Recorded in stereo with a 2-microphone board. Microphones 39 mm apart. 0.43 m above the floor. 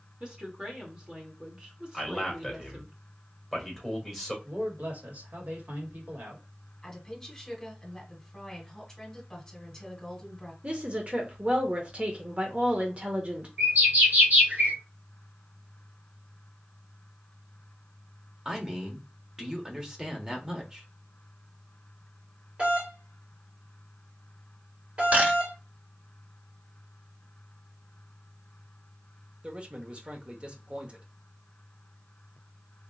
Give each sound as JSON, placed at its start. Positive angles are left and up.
{"t": 0.2, "sound": "a woman speaking", "side_deg": -25, "distance_m": 1.5}
{"t": 1.9, "sound": "a man speaking", "side_deg": -5, "distance_m": 1.9}
{"t": 4.5, "sound": "a man speaking", "side_deg": -50, "distance_m": 1.8}
{"t": 6.8, "sound": "a woman speaking", "side_deg": 5, "distance_m": 2.0}
{"t": 10.6, "sound": "a woman speaking", "side_deg": -35, "distance_m": 1.0}
{"t": 13.6, "sound": "a bird", "side_deg": -60, "distance_m": 1.7}
{"t": 18.4, "sound": "a man speaking", "side_deg": -20, "distance_m": 1.2}
{"t": 22.6, "sound": "a doorbell", "side_deg": -35, "distance_m": 2.0}
{"t": 25.1, "sound": "a camera shutter", "side_deg": -45, "distance_m": 3.0}
{"t": 29.4, "sound": "a man speaking", "side_deg": -30, "distance_m": 0.9}